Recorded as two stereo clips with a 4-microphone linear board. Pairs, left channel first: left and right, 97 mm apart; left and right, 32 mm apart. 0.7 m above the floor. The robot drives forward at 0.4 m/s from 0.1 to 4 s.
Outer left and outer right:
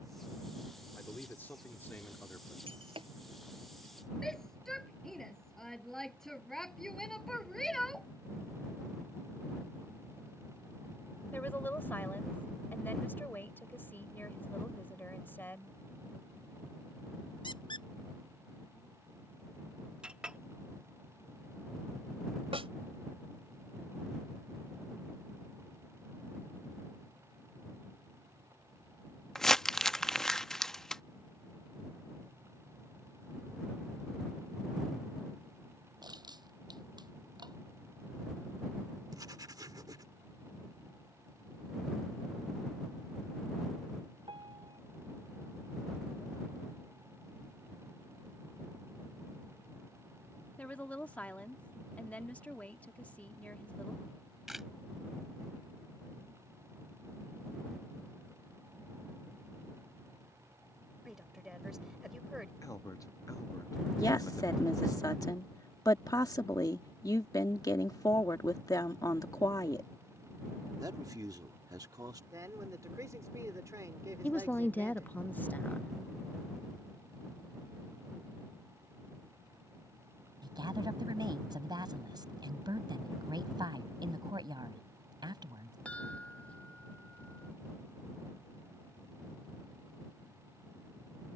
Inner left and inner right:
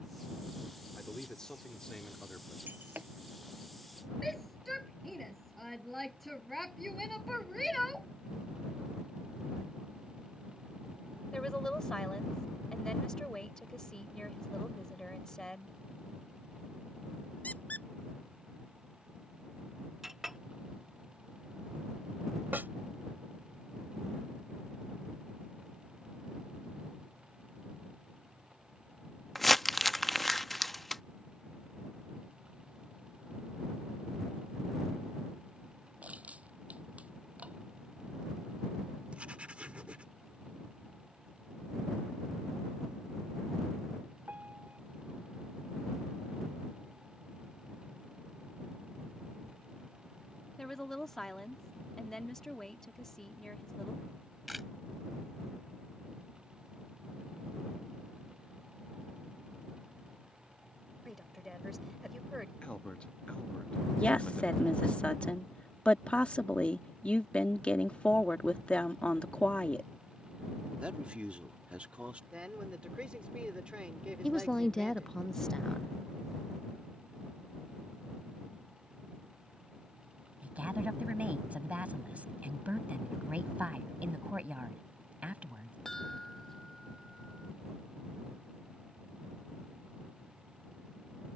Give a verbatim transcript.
I believe it's something the same in other places. Mister Penis, I'd like to wrap you in a burrito! There was a little silence, and then Mister Waite took a seat near his little visitor and said, There was a little silence, and then Mister Waite took a seat near his little... Pray, Doctor Danvers, have you heard? Albert, Albert... Yes, said Missus Sutton, but possibly you've been getting forward with them on the quiet. That refusal has cost... Then, when the decreasing speed of the train gave his... He was lying dead upon the stone. Gathered up the remains of Basilisk and burnt them in a great fire in the courtyard. Afterward,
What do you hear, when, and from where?
0.9 s a man speaking: 20° left (ahead or behind); by 2.6 s 25° left (ahead or behind)
2.7 s breaking glass: 70° right (ahead or behind)
4.2 s a shout: 5° left (ahead or behind)
11.3 s a woman speaking: 20° left (ahead or behind)
17.4 s a squeak: 55° left (ahead or behind)
20.0 s a clink: 10° right (ahead or behind)
22.5 s a snare drum: 75° right (ahead or behind)
29.4 s crumpling: 5° left (ahead or behind)
36.0 s crushing: 45° right (ahead or behind)
39.1 s writing: 45° right (ahead or behind)
44.3 s a piano: 65° right (ahead or behind)
50.6 s a woman speaking: 15° left (ahead or behind)
54.1 s a camera shutter: 5° right (ahead or behind)
61.0 s a woman speaking: 5° right (ahead or behind)
62.6 s a man speaking: 35° left (ahead or behind)
64.0 s a woman speaking: 40° left (ahead or behind)
70.8 s a man speaking: 40° right (ahead or behind)
72.3 s a man speaking: 35° right (ahead or behind)
74.2 s a woman speaking: 20° left (ahead or behind)
80.4 s a woman speaking: 50° right (ahead or behind)
85.8 s a chime: 15° left (ahead or behind)